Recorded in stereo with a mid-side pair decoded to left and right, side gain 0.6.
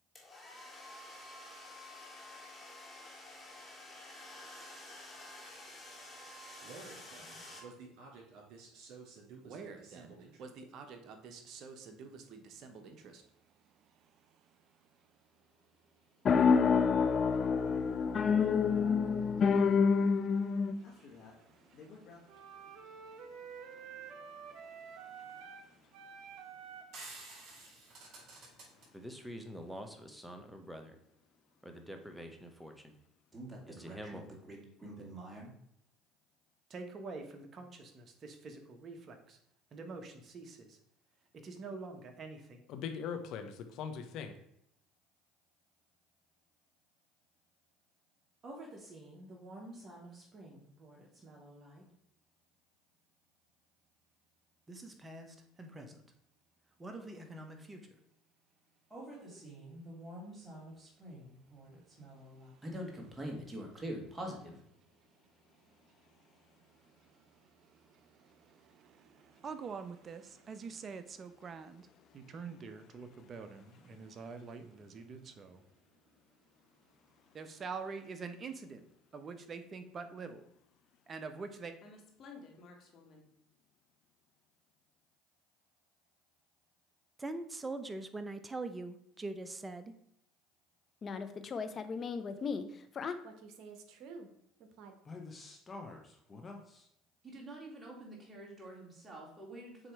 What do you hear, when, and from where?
0.1 s a hair dryer: 15° left, 1.9 m
6.6 s a man speaking: 70° right, 3 m
9.4 s a man speaking: 55° right, 1.1 m
16.2 s a piano: 40° left, 0.5 m
20.8 s a man speaking: 60° left, 1.7 m
22.3 s a flute: 60° right, 1.0 m
26.9 s frying: 55° right, 4 m
28.9 s a man speaking: straight ahead, 1.0 m
33.3 s a man speaking: 20° right, 2.5 m
36.7 s a man speaking: 40° right, 1.2 m
42.7 s a man speaking: 65° left, 0.9 m
48.4 s a woman speaking: 40° right, 1.4 m
54.7 s a man speaking: 20° right, 1.2 m
58.9 s a woman speaking: 10° right, 2.5 m
62.6 s a man speaking: 15° right, 1.9 m
69.4 s a woman speaking: 35° right, 0.6 m
72.1 s a man speaking: 40° right, 0.9 m
77.3 s a man speaking: 35° right, 0.9 m
81.8 s a woman speaking: 50° left, 1.9 m
87.2 s a woman speaking: 15° right, 0.6 m
91.0 s a woman speaking: 35° left, 0.8 m
93.2 s a woman speaking: 60° right, 1.2 m
95.0 s a man speaking: 25° left, 1.0 m
97.2 s a woman speaking: 20° right, 2.5 m